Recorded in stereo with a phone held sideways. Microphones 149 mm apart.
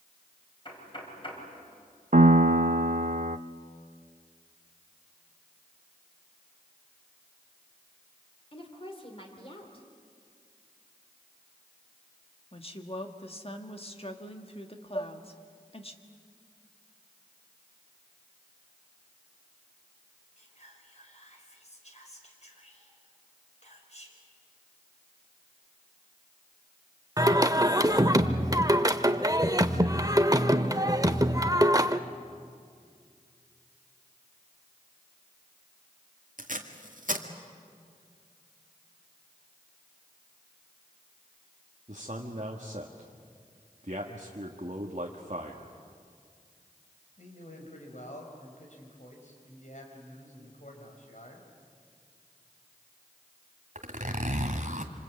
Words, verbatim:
And of course he might be out. When she woke, the sun was struggling through the clouds, and she... You know your life is just a dream, don't you? The sun now set. The atmosphere glowed like fire. We knew him pretty well from pitching quoits in the afternoons in the courthouse yard.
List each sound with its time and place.
0.7 s knocking: 35° left (ahead or behind), 5 m
2.1 s a piano: 60° right (ahead or behind), 0.7 m
8.5 s a woman speaking: 40° left (ahead or behind), 3 m
12.5 s a woman speaking: 40° left (ahead or behind), 1.7 m
14.9 s dishes clattering: 35° left (ahead or behind), 0.9 m
20.4 s whispering: 50° left (ahead or behind), 5 m
27.2 s singing: 25° right (ahead or behind), 0.9 m
36.4 s tape being pulled: 65° right (ahead or behind), 1.8 m
41.9 s a man speaking: 50° right (ahead or behind), 1.6 m
47.2 s a man speaking: 55° left (ahead or behind), 4.5 m
53.8 s a zipper: 55° right (ahead or behind), 1.7 m